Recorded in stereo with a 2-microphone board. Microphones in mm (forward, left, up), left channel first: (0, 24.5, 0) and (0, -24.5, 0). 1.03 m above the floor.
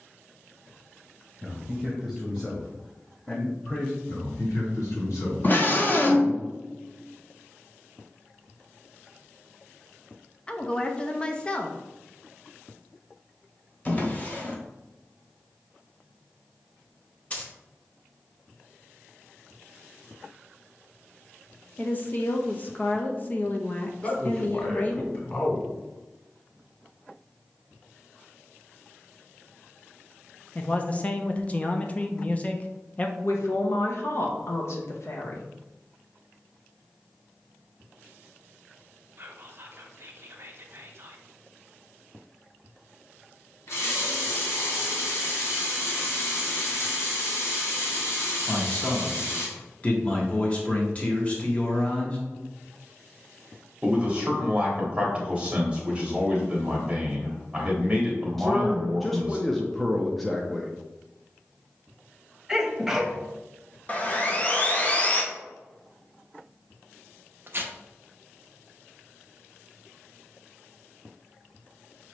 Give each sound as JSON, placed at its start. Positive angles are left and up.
{"t": 1.4, "sound": "a man speaking", "side_deg": -15, "distance_m": 0.8}
{"t": 4.1, "sound": "a man speaking", "side_deg": 80, "distance_m": 2.0}
{"t": 5.4, "sound": "a scream", "side_deg": 40, "distance_m": 0.8}
{"t": 10.5, "sound": "a woman speaking", "side_deg": 20, "distance_m": 0.6}
{"t": 13.8, "sound": "a drawer", "side_deg": 30, "distance_m": 1.0}
{"t": 17.3, "sound": "a dropped coin", "side_deg": 25, "distance_m": 0.8}
{"t": 21.8, "sound": "a woman speaking", "side_deg": 35, "distance_m": 0.7}
{"t": 24.0, "sound": "a man speaking", "side_deg": 30, "distance_m": 2.0}
{"t": 30.6, "sound": "a man speaking", "side_deg": 30, "distance_m": 0.6}
{"t": 33.2, "sound": "a man speaking", "side_deg": 60, "distance_m": 1.0}
{"t": 39.2, "sound": "whispering", "side_deg": -50, "distance_m": 0.9}
{"t": 43.7, "sound": "a running tap", "side_deg": 65, "distance_m": 1.4}
{"t": 48.5, "sound": "a man speaking", "side_deg": 25, "distance_m": 1.3}
{"t": 53.8, "sound": "a man speaking", "side_deg": -20, "distance_m": 1.1}
{"t": 58.4, "sound": "a man speaking", "side_deg": 5, "distance_m": 0.6}
{"t": 62.5, "sound": "a sneeze", "side_deg": -5, "distance_m": 1.1}
{"t": 63.9, "sound": "sawing", "side_deg": 30, "distance_m": 0.7}
{"t": 67.5, "sound": "tearing paper", "side_deg": -45, "distance_m": 0.6}